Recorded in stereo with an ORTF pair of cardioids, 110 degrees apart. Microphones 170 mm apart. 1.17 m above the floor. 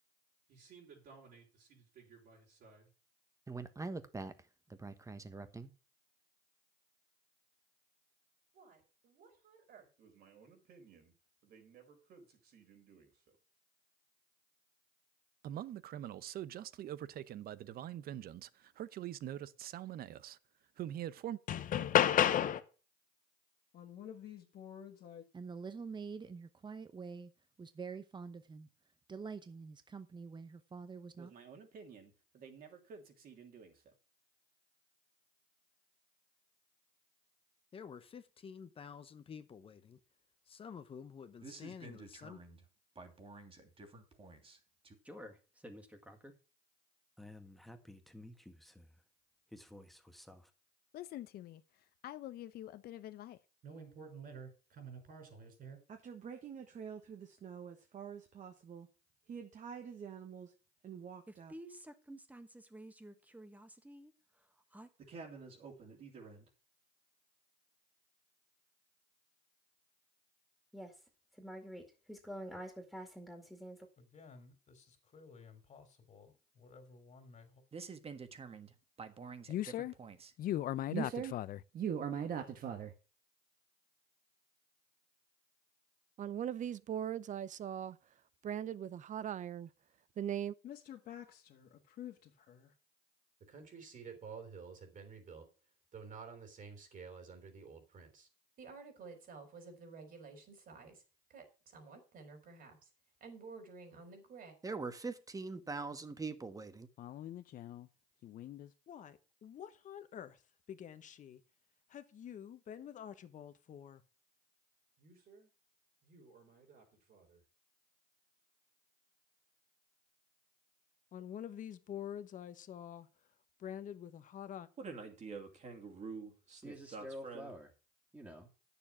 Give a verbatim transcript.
He seemed to dominate the seated figure by his side. And when I look back, the bride cries, interrupting. Why, what on earth? It was my own opinion, but they never could succeed in doing so. Among the criminals so justly overtaken by the divine vengeance, Hercules noticed Salmoneus, whom he had formed... On one of these boards I... And the little maid, in her quiet way, was very fond of him, delighting in his company when her father was not... It was my own opinion, but they never could succeed in doing so. There were fifteen thousand people waiting, some of whom who had been this standing... This has been determined some... by borings at different points to... Sure, said Mister Crocker. I am happy to meet you, sir. His voice was soft. Listen to me. I will give you a bit of advice. No important letter come in a parcel, is there? After breaking a trail through the snow as far as possible, he had tied his animals and walked if out. If these circumstances raise your curiosity, I... The cabin is open at either end. Yes, said Marguerite, whose glowing eyes were fastened on Suzanne's... Again, this is clearly impossible, whatever one may hope. This has been determined by borings at you, different sir? points. You are my adopted you, father. You are my adopted father. On one of these boards I saw, branded with a hot iron, the name... Mister Baxter approved of her. The country seat at Bald Hills had been rebuilt, though not on the same scale as under the old prince. The article itself was of the regulation size, cut somewhat thinner perhaps, and bordering on the gray. There were fifteen thousand people waiting. Following the channel, he winged his... Why, what on earth, began she, have you been with Archibald for? You, sir? You are my adopted father. On one of these boards I saw, branded with a hot eye... What an idea of a kangaroo sniffs out friend. Flower. You know,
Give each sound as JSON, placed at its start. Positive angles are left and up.
{"t": 0.5, "sound": "a man speaking", "azimuth_deg": -70, "distance_m": 4.5}
{"t": 3.5, "sound": "a man speaking", "azimuth_deg": -20, "distance_m": 1.2}
{"t": 8.5, "sound": "a woman speaking", "azimuth_deg": -70, "distance_m": 4.5}
{"t": 10.0, "sound": "a man speaking", "azimuth_deg": -65, "distance_m": 4.0}
{"t": 15.4, "sound": "a man speaking", "azimuth_deg": -60, "distance_m": 0.7}
{"t": 21.5, "sound": "hammering", "azimuth_deg": 55, "distance_m": 0.8}
{"t": 23.7, "sound": "a woman speaking", "azimuth_deg": 65, "distance_m": 1.8}
{"t": 25.3, "sound": "a woman speaking", "azimuth_deg": -25, "distance_m": 0.7}
{"t": 31.2, "sound": "a man speaking", "azimuth_deg": -60, "distance_m": 3.0}
{"t": 37.7, "sound": "a man speaking", "azimuth_deg": 35, "distance_m": 0.8}
{"t": 41.4, "sound": "a man speaking", "azimuth_deg": -35, "distance_m": 3.0}
{"t": 45.0, "sound": "a man speaking", "azimuth_deg": -10, "distance_m": 2.0}
{"t": 47.2, "sound": "a man speaking", "azimuth_deg": 0, "distance_m": 1.6}
{"t": 50.9, "sound": "a woman speaking", "azimuth_deg": 65, "distance_m": 0.7}
{"t": 53.6, "sound": "a man speaking", "azimuth_deg": -60, "distance_m": 5.0}
{"t": 55.9, "sound": "a woman speaking", "azimuth_deg": -50, "distance_m": 1.4}
{"t": 61.3, "sound": "a woman speaking", "azimuth_deg": -10, "distance_m": 1.5}
{"t": 65.0, "sound": "a man speaking", "azimuth_deg": -55, "distance_m": 3.0}
{"t": 70.7, "sound": "a woman speaking", "azimuth_deg": 0, "distance_m": 2.5}
{"t": 74.0, "sound": "a man speaking", "azimuth_deg": 45, "distance_m": 3.0}
{"t": 77.7, "sound": "a man speaking", "azimuth_deg": -35, "distance_m": 1.6}
{"t": 79.5, "sound": "a man speaking", "azimuth_deg": 60, "distance_m": 0.6}
{"t": 80.9, "sound": "a man speaking", "azimuth_deg": -55, "distance_m": 1.4}
{"t": 86.2, "sound": "a woman speaking", "azimuth_deg": -50, "distance_m": 0.7}
{"t": 90.6, "sound": "a woman speaking", "azimuth_deg": 60, "distance_m": 1.7}
{"t": 93.4, "sound": "a man speaking", "azimuth_deg": -50, "distance_m": 3.5}
{"t": 98.6, "sound": "a woman speaking", "azimuth_deg": -60, "distance_m": 4.5}
{"t": 104.6, "sound": "a man speaking", "azimuth_deg": -20, "distance_m": 1.3}
{"t": 107.0, "sound": "a man speaking", "azimuth_deg": 55, "distance_m": 0.7}
{"t": 108.9, "sound": "a woman speaking", "azimuth_deg": 50, "distance_m": 1.2}
{"t": 115.0, "sound": "a man speaking", "azimuth_deg": -60, "distance_m": 4.5}
{"t": 121.1, "sound": "a woman speaking", "azimuth_deg": 50, "distance_m": 1.1}
{"t": 124.8, "sound": "a man speaking", "azimuth_deg": -45, "distance_m": 2.5}
{"t": 126.6, "sound": "a man speaking", "azimuth_deg": -10, "distance_m": 2.0}